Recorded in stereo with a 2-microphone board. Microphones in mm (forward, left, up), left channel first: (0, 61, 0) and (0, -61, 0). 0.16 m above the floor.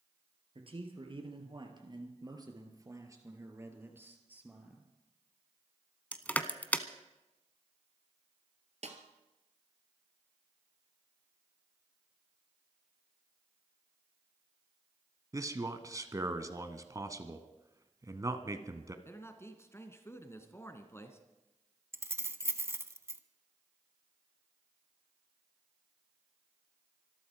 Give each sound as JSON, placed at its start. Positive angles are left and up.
{"t": 0.6, "sound": "a man speaking", "side_deg": -50, "distance_m": 3.5}
{"t": 6.1, "sound": "crushing", "side_deg": 10, "distance_m": 0.9}
{"t": 8.8, "sound": "a snare drum", "side_deg": -60, "distance_m": 2.0}
{"t": 15.3, "sound": "a man speaking", "side_deg": -25, "distance_m": 1.3}
{"t": 19.1, "sound": "a man speaking", "side_deg": 20, "distance_m": 1.9}
{"t": 21.9, "sound": "keys jangling", "side_deg": -20, "distance_m": 0.8}